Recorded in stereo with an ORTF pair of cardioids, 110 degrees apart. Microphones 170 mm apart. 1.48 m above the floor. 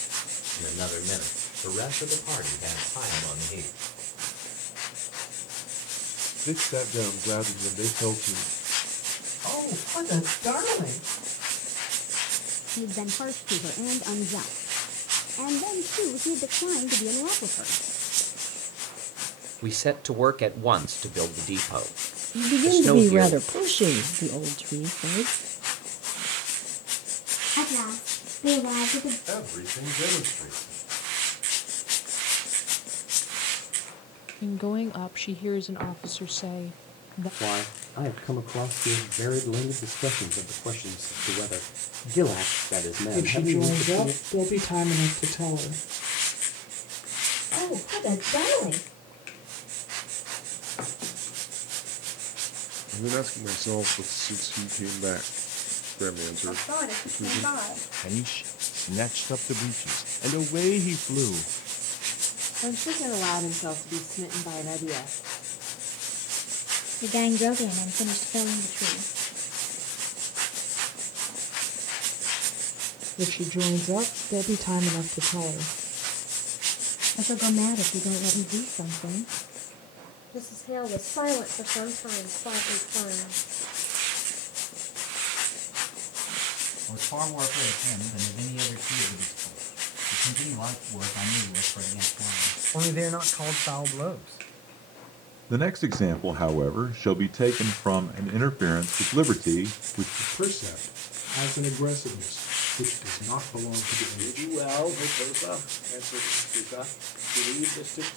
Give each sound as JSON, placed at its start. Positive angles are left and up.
{"t": 0.6, "sound": "a man speaking", "azimuth_deg": 65, "distance_m": 3.0}
{"t": 6.5, "sound": "a man speaking", "azimuth_deg": 35, "distance_m": 1.5}
{"t": 9.4, "sound": "a woman speaking", "azimuth_deg": 65, "distance_m": 6.0}
{"t": 12.8, "sound": "a woman speaking", "azimuth_deg": 55, "distance_m": 0.6}
{"t": 19.6, "sound": "a man speaking", "azimuth_deg": -60, "distance_m": 1.0}
{"t": 22.4, "sound": "a woman speaking", "azimuth_deg": -35, "distance_m": 0.5}
{"t": 27.6, "sound": "a woman speaking", "azimuth_deg": 55, "distance_m": 3.5}
{"t": 29.3, "sound": "a man speaking", "azimuth_deg": 60, "distance_m": 4.0}
{"t": 34.4, "sound": "a woman speaking", "azimuth_deg": 30, "distance_m": 0.5}
{"t": 37.4, "sound": "a man speaking", "azimuth_deg": 45, "distance_m": 1.5}
{"t": 43.1, "sound": "a woman speaking", "azimuth_deg": 50, "distance_m": 3.5}
{"t": 47.5, "sound": "a woman speaking", "azimuth_deg": 60, "distance_m": 6.5}
{"t": 52.9, "sound": "a man speaking", "azimuth_deg": -65, "distance_m": 0.7}
{"t": 56.5, "sound": "a woman speaking", "azimuth_deg": 60, "distance_m": 3.5}
{"t": 58.0, "sound": "a man speaking", "azimuth_deg": 55, "distance_m": 0.6}
{"t": 62.6, "sound": "a woman speaking", "azimuth_deg": 35, "distance_m": 1.2}
{"t": 67.0, "sound": "a woman speaking", "azimuth_deg": 65, "distance_m": 1.7}
{"t": 73.2, "sound": "a woman speaking", "azimuth_deg": -25, "distance_m": 0.9}
{"t": 77.2, "sound": "a woman speaking", "azimuth_deg": 50, "distance_m": 1.2}
{"t": 80.3, "sound": "a woman speaking", "azimuth_deg": 50, "distance_m": 2.0}
{"t": 86.9, "sound": "a man speaking", "azimuth_deg": 65, "distance_m": 7.5}
{"t": 92.7, "sound": "a man speaking", "azimuth_deg": -10, "distance_m": 1.0}
{"t": 95.5, "sound": "a man speaking", "azimuth_deg": -20, "distance_m": 0.7}
{"t": 100.2, "sound": "a man speaking", "azimuth_deg": 55, "distance_m": 3.5}
{"t": 104.2, "sound": "a man speaking", "azimuth_deg": 70, "distance_m": 2.0}